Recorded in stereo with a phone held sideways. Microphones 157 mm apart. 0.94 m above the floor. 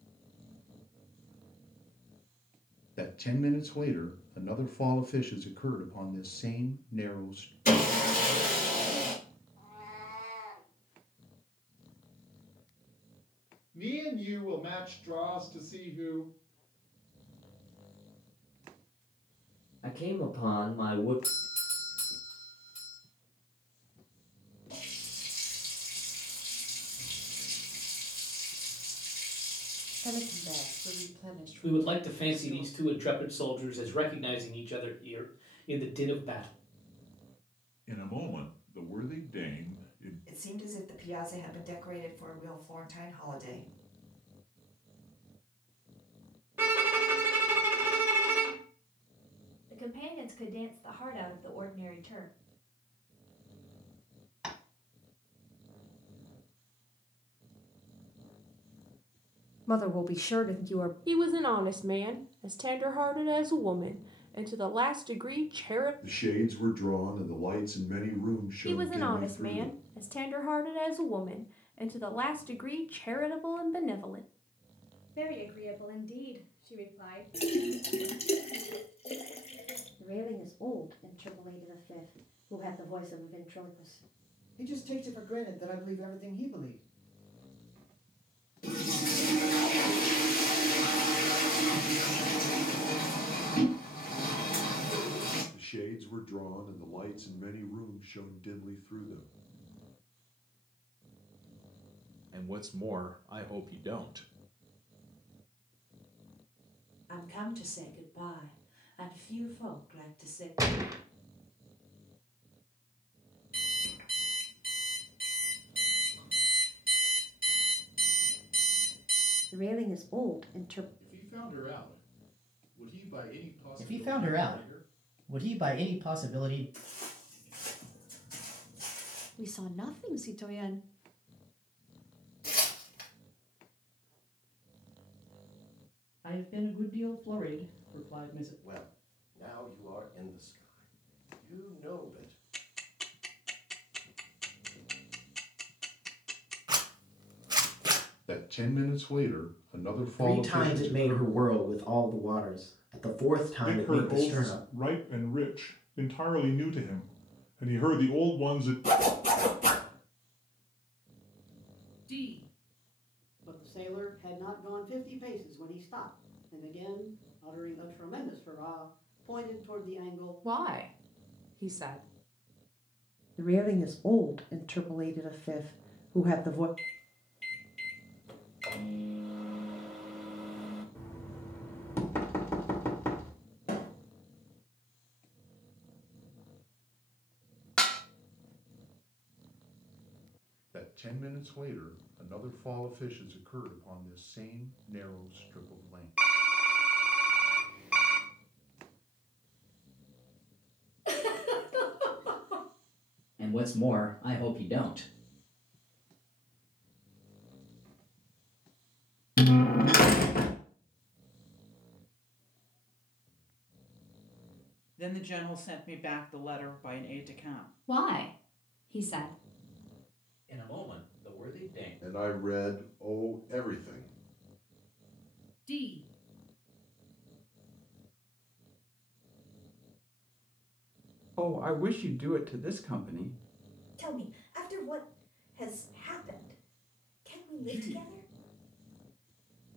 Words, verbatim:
That ten minutes later, another fall of fishes occurred upon this same narrow stream. Me and you will match straws to see who... I came upon my wood... Pelican bags were replenished. We would like to fancy these two intrepid soldiers as recognizing each other here in the din of battle. In a moment, the worthy dame... It, it seemed as if the piazza had been decorated for a real Florentine holiday. The companions could dance the heart out of the ordinary turn. Mother will be sure to think you are... He was an honest man, as tender-hearted as a woman, and to the last degree cherished... The shades were drawn, and the lights in many rooms shone. He was an honest man, as tender-hearted as a woman, and to the last degree charitable and benevolent. Very agreeable indeed, she replied. The railing is old, interpolated a fifth, who had the voice of a ventriloquist. He just takes it for granted that I believe everything he believed. The shades were drawn, and the lights in many rooms shone dimly through them. And what's more, I hope you don't. I'm come to say goodbye, and few folk like to say... The railing is old, inter... If he found her out, would he by any possibility... If he found her out, would he by any possibility... We saw nothing, citoyenne. I have been a good deal flurried, replied Missus Well, now you are in the sky. You know it. That ten minutes later, another fall of fishes. Three times it made her whirl with all the waters. At the fourth time it made the sternum. Ripe and rich, entirely new to him, and he heard the old ones that... D. But the sailor had not gone fifty paces when he stopped, and again, uttering a tremendous hurrah, pointed toward the angle. Why? He said. The railing is old, interpolated a fifth, who had the voice... That ten minutes later, another fall of fishes occurred upon this same narrow strip of land. And what's more, I hope you don't. Then the general sent me back the letter by an aide-de-camp. Why? He said. In a moment, the worthy dame. And I read, oh, everything. D. Oh, I wish you'd do it to this company. Tell me, after what has happened, can we live D. together?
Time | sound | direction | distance
3.0 | a man speaking | 75° left (ahead or behind) | 0.9 m
7.7 | sawing | 65° left (ahead or behind) | 2.5 m
9.6 | a cat meowing | 65° left (ahead or behind) | 2 m
13.7 | a woman speaking | 75° left (ahead or behind) | 2.5 m
19.8 | a man speaking | 60° left (ahead or behind) | 1.4 m
21.2 | a doorbell | 40° left (ahead or behind) | 1.7 m
24.7 | a running tap | 75° left (ahead or behind) | 2 m
30.0 | a woman speaking | 25° right (ahead or behind) | 0.8 m
31.6 | a man speaking | 45° left (ahead or behind) | 1.6 m
37.9 | a man speaking | 75° left (ahead or behind) | 0.9 m
40.3 | a woman speaking | 70° left (ahead or behind) | 3 m
46.6 | a violin | 15° right (ahead or behind) | 0.8 m
49.7 | a woman speaking | 65° left (ahead or behind) | 2.5 m
54.4 | tapping | 5° right (ahead or behind) | 1.0 m
59.7 | a woman speaking | 20° left (ahead or behind) | 0.6 m
61.1 | a woman speaking | 30° right (ahead or behind) | 0.5 m
66.0 | a man speaking | 70° left (ahead or behind) | 1.6 m
68.7 | a woman speaking | 10° left (ahead or behind) | 0.6 m
75.2 | a woman speaking | 75° left (ahead or behind) | 1.4 m
77.3 | a splash | 40° left (ahead or behind) | 0.6 m
80.0 | a woman speaking | 60° left (ahead or behind) | 1.4 m
84.6 | a man speaking | 75° left (ahead or behind) | 2.5 m
88.6 | a toilet flushing | 70° left (ahead or behind) | 1.4 m
95.5 | a man speaking | 35° left (ahead or behind) | 1.0 m
102.3 | a man speaking | 25° right (ahead or behind) | 0.6 m
107.1 | a woman speaking | 75° left (ahead or behind) | 2.5 m
110.6 | a gunshot | 20° right (ahead or behind) | 0.7 m
113.5 | an alarm clock | 65° left (ahead or behind) | 2.5 m
119.5 | a woman speaking | 5° right (ahead or behind) | 0.7 m
121.0 | a man speaking | 60° left (ahead or behind) | 3 m
123.8 | a man speaking | 30° right (ahead or behind) | 0.8 m
126.7 | footsteps | 50° left (ahead or behind) | 2.5 m
129.4 | a woman speaking | 5° left (ahead or behind) | 0.6 m
132.4 | tearing paper | 80° left | 1.9 m
136.2 | a man speaking | 60° left (ahead or behind) | 1.2 m
138.6 | a man speaking | 60° left (ahead or behind) | 2.5 m
142.5 | ticking | 5° left (ahead or behind) | 0.5 m
146.7 | a zipper | 25° right (ahead or behind) | 0.7 m
148.3 | a man speaking | 40° left (ahead or behind) | 1.2 m
150.2 | a man speaking | 5° left (ahead or behind) | 1.5 m
153.6 | a man speaking | 35° left (ahead or behind) | 0.7 m
158.8 | a zipper | 60° left (ahead or behind) | 2.5 m
162.1 | a woman speaking | 75° left (ahead or behind) | 2.0 m
163.5 | a man speaking | 35° left (ahead or behind) | 1.5 m
170.4 | a woman speaking | 25° right (ahead or behind) | 0.6 m
173.4 | a woman speaking | 10° left (ahead or behind) | 0.6 m
176.8 | a microwave | centre (ahead or behind) | 1.1 m
180.9 | knocking | 15° left (ahead or behind) | 0.9 m
183.7 | a thud | 80° left | 2 m
187.8 | dishes clattering | 5° left (ahead or behind) | 0.6 m
190.7 | a man speaking | 10° right (ahead or behind) | 1.0 m
196.2 | typing on a keyboard | 10° right (ahead or behind) | 0.8 m
201.1 | a giggle | 50° left (ahead or behind) | 1.5 m
203.4 | a man speaking | 55° left (ahead or behind) | 1.2 m
209.4 | a door slam | 70° left (ahead or behind) | 0.7 m
215.0 | a woman speaking | 60° left (ahead or behind) | 0.9 m
217.9 | a woman speaking | 35° left (ahead or behind) | 1.0 m
220.5 | a man speaking | 80° left | 3 m
222.0 | a man speaking | 50° left (ahead or behind) | 1.6 m
225.7 | a woman speaking | 55° left (ahead or behind) | 1.1 m
231.4 | a man speaking | 10° right (ahead or behind) | 0.8 m
234.0 | a woman speaking | 70° left (ahead or behind) | 3 m
237.6 | a man speaking | 50° left (ahead or behind) | 1.7 m